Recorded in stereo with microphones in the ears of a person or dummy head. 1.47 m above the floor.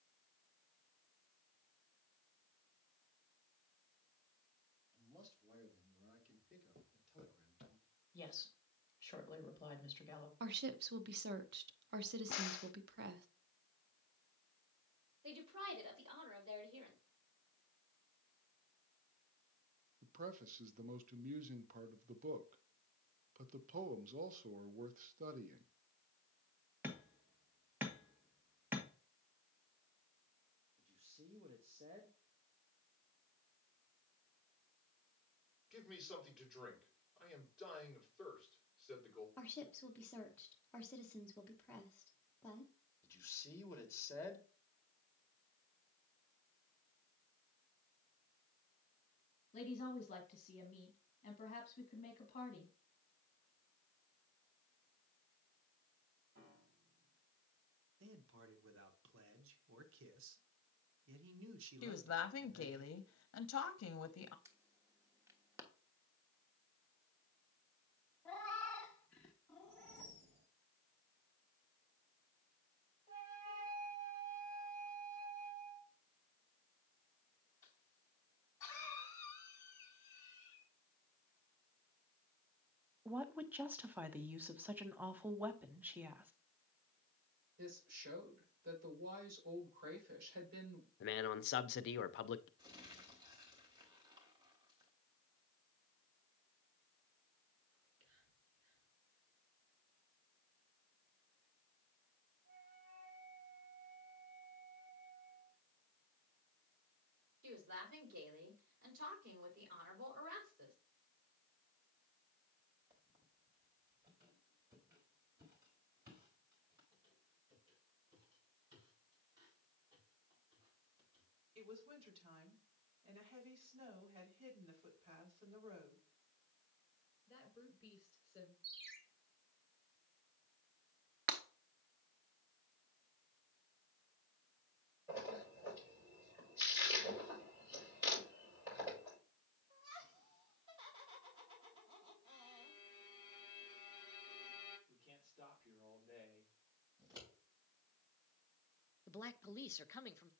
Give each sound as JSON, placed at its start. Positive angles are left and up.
{"t": 4.9, "sound": "a man speaking", "side_deg": -25, "distance_m": 2.5}
{"t": 6.8, "sound": "footsteps", "side_deg": -50, "distance_m": 2.5}
{"t": 8.1, "sound": "a woman speaking", "side_deg": 20, "distance_m": 2.0}
{"t": 10.4, "sound": "a woman speaking", "side_deg": -60, "distance_m": 0.8}
{"t": 12.3, "sound": "a crack", "side_deg": 60, "distance_m": 0.5}
{"t": 15.2, "sound": "a woman speaking", "side_deg": -35, "distance_m": 4.5}
{"t": 20.0, "sound": "a man speaking", "side_deg": -45, "distance_m": 0.8}
{"t": 26.8, "sound": "hammering", "side_deg": -10, "distance_m": 1.7}
{"t": 30.8, "sound": "a man speaking", "side_deg": -35, "distance_m": 1.2}
{"t": 35.7, "sound": "a man speaking", "side_deg": -5, "distance_m": 4.5}
{"t": 39.4, "sound": "a woman speaking", "side_deg": 15, "distance_m": 1.0}
{"t": 43.0, "sound": "a man speaking", "side_deg": 15, "distance_m": 2.0}
{"t": 49.5, "sound": "a woman speaking", "side_deg": 40, "distance_m": 1.5}
{"t": 56.4, "sound": "a piano", "side_deg": -65, "distance_m": 5.5}
{"t": 58.0, "sound": "a man speaking", "side_deg": -80, "distance_m": 1.0}
{"t": 61.8, "sound": "a woman speaking", "side_deg": 80, "distance_m": 0.7}
{"t": 64.5, "sound": "an alarm", "side_deg": -15, "distance_m": 1.1}
{"t": 68.2, "sound": "a cat meowing", "side_deg": 10, "distance_m": 0.9}
{"t": 69.6, "sound": "a whoosh", "side_deg": -70, "distance_m": 5.5}
{"t": 73.1, "sound": "a flute", "side_deg": -20, "distance_m": 3.5}
{"t": 77.6, "sound": "a cough", "side_deg": 20, "distance_m": 3.5}
{"t": 83.0, "sound": "a woman speaking", "side_deg": -10, "distance_m": 0.7}
{"t": 87.6, "sound": "a woman speaking", "side_deg": -55, "distance_m": 5.0}
{"t": 91.0, "sound": "a man speaking", "side_deg": 60, "distance_m": 0.6}
{"t": 92.6, "sound": "crumpling", "side_deg": -20, "distance_m": 1.0}
{"t": 97.7, "sound": "whispering", "side_deg": -80, "distance_m": 3.5}
{"t": 102.5, "sound": "a flute", "side_deg": -60, "distance_m": 3.0}
{"t": 107.4, "sound": "a woman speaking", "side_deg": -55, "distance_m": 4.5}
{"t": 112.9, "sound": "a squeak", "side_deg": -15, "distance_m": 1.3}
{"t": 116.9, "sound": "a squeak", "side_deg": -30, "distance_m": 4.5}
{"t": 121.5, "sound": "a woman speaking", "side_deg": -40, "distance_m": 5.5}
{"t": 127.3, "sound": "a woman speaking", "side_deg": 20, "distance_m": 4.5}
{"t": 128.6, "sound": "a ringtone", "side_deg": -65, "distance_m": 2.5}
{"t": 131.3, "sound": "breaking glass", "side_deg": -50, "distance_m": 0.8}
{"t": 135.1, "sound": "a splash", "side_deg": -15, "distance_m": 5.5}
{"t": 139.7, "sound": "laughter", "side_deg": -35, "distance_m": 5.5}
{"t": 142.2, "sound": "a violin", "side_deg": 25, "distance_m": 1.8}
{"t": 144.9, "sound": "a man speaking", "side_deg": -30, "distance_m": 3.5}
{"t": 147.0, "sound": "scissors", "side_deg": -25, "distance_m": 4.0}
{"t": 149.1, "sound": "a man speaking", "side_deg": 15, "distance_m": 0.6}